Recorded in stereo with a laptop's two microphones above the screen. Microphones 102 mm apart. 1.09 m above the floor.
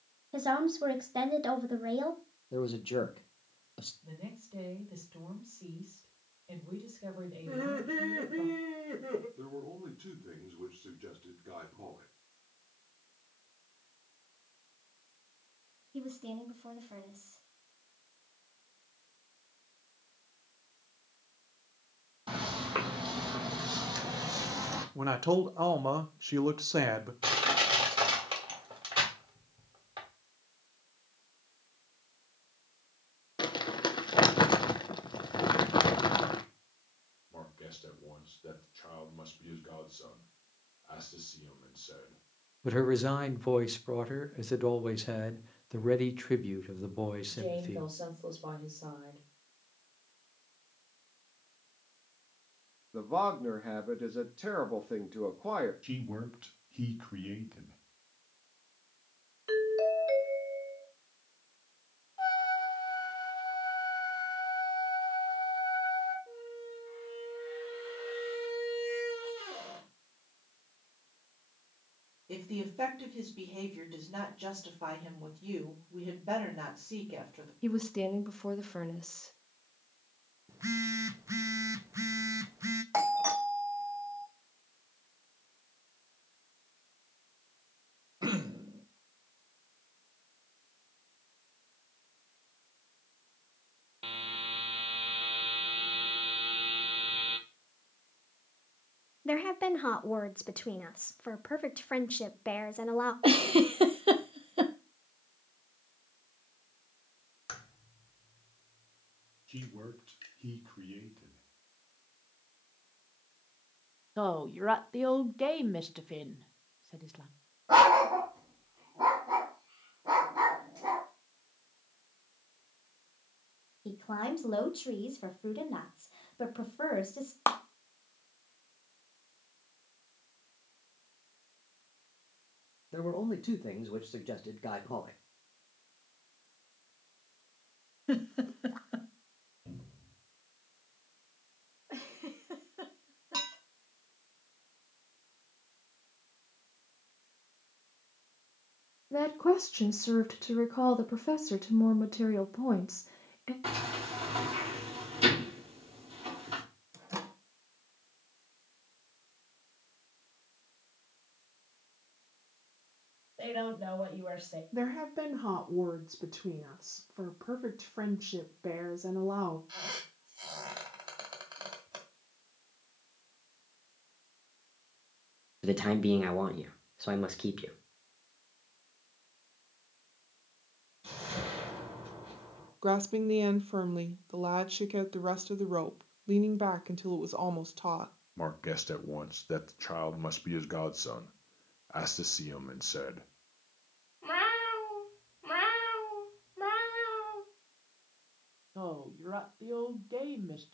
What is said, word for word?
His arms were extended over the rail. There was a jerk. A st- the next day, the storm ceased, and we discovered a large number. There were only two things which suggested Guy Pollock. He was standing before the furnace. When I told Alma, she looked sad, but... Mark guessed at once that the child must be his godson, asked to see him, and said... But her resigned voice brought her, as it always had, the ready tribute of the boy's sympathy. Jane fell senseless by his side. The Wagner habit is a terrible thing to acquire. She worked, he created. If the effect of his behavior does not justify him with you, we had better not seek after the... He was standing before the furnace. There have been hot words between us, for perfect friendship bears and allow... She worked, he created. So, you're at the old game, Mister Finn, said Islam. He climbs low trees for fruit and nuts, but prefers to... There were only two things which suggested Guy Pollock. That question served to recall the professor to more material points. And they don't know what you are saying. There have been hot words between us, for perfect friendship bears and allow. For the time being, I want you, so I must keep you. Grasping the end firmly, the lad shook out the rest of the rope, leaning back until it was almost taut. Mark guessed at once that the child must be his godson, asked to see him, and said, Meow, meow, meow. Oh, you're at the old game, Mister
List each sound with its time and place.
0.3 s a woman speaking: 45° right (ahead or behind), 1.3 m
2.5 s a man speaking: 65° left (ahead or behind), 0.9 m
4.0 s a woman speaking: 70° right (ahead or behind), 4.5 m
7.5 s laughter: 75° right (ahead or behind), 2.5 m
9.4 s a man speaking: 85° right, 3 m
15.9 s a woman speaking: 80° right, 2.5 m
22.3 s footsteps: 60° right (ahead or behind), 2.5 m; by 24.9 s 30° right (ahead or behind), 1.6 m
24.9 s a man speaking: 35° right (ahead or behind), 0.7 m
27.2 s crushing: 55° right (ahead or behind), 3 m
33.4 s crumpling: 50° left (ahead or behind), 0.5 m
37.3 s a man speaking: 50° left (ahead or behind), 2.5 m
42.6 s a man speaking: centre (ahead or behind), 0.7 m
47.3 s a woman speaking: 55° right (ahead or behind), 3.5 m
52.9 s a man speaking: 10° right (ahead or behind), 0.9 m
55.8 s a man speaking: 10° right (ahead or behind), 1.5 m
59.5 s a doorbell: 35° right (ahead or behind), 1.1 m
62.2 s a trumpet: 50° left (ahead or behind), 1.3 m
66.3 s a squeak: 75° right (ahead or behind), 4.5 m
72.3 s a woman speaking: 80° right, 2.5 m
77.6 s a woman speaking: 5° left (ahead or behind), 0.9 m
80.5 s a phone buzzing: 30° right (ahead or behind), 0.5 m
82.9 s a doorbell: 25° right (ahead or behind), 0.8 m
88.2 s throat clearing: 40° right (ahead or behind), 0.6 m
94.0 s a buzzer: 75° right (ahead or behind), 0.7 m
99.2 s a woman speaking: 15° left (ahead or behind), 0.5 m
103.2 s a giggle: 65° right (ahead or behind), 0.7 m
107.5 s a crack: 65° left (ahead or behind), 1.6 m
109.5 s a man speaking: 80° right, 2.5 m
114.2 s a woman speaking: 5° right (ahead or behind), 0.9 m
117.7 s a dog barking: 45° right (ahead or behind), 2.5 m
123.8 s a woman speaking: 60° left (ahead or behind), 1.3 m
127.5 s a clap: 25° left (ahead or behind), 0.9 m
132.9 s a man speaking: 75° left (ahead or behind), 0.8 m
138.1 s a giggle: 10° left (ahead or behind), 0.7 m
139.7 s a cupboard door: 55° right (ahead or behind), 4 m
141.9 s a giggle: 25° right (ahead or behind), 0.8 m
143.3 s dishes clattering: 45° right (ahead or behind), 3 m
149.1 s a woman speaking: 30° left (ahead or behind), 0.7 m
153.6 s a sliding door: 85° right, 1.7 m
156.9 s a microwave: 30° right (ahead or behind), 0.7 m
163.4 s a woman speaking: 70° right (ahead or behind), 4.5 m
164.7 s a woman speaking: 35° right (ahead or behind), 0.7 m
169.7 s a squeak: 45° right (ahead or behind), 2 m
175.6 s a man speaking: 10° right (ahead or behind), 0.9 m
181.0 s a whoosh: 80° right, 4.5 m
182.8 s a woman speaking: 75° right (ahead or behind), 0.5 m
188.4 s a man speaking: 30° left (ahead or behind), 0.6 m
194.2 s a cat meowing: 20° left (ahead or behind), 1.2 m
198.8 s a woman speaking: 45° right (ahead or behind), 1.0 m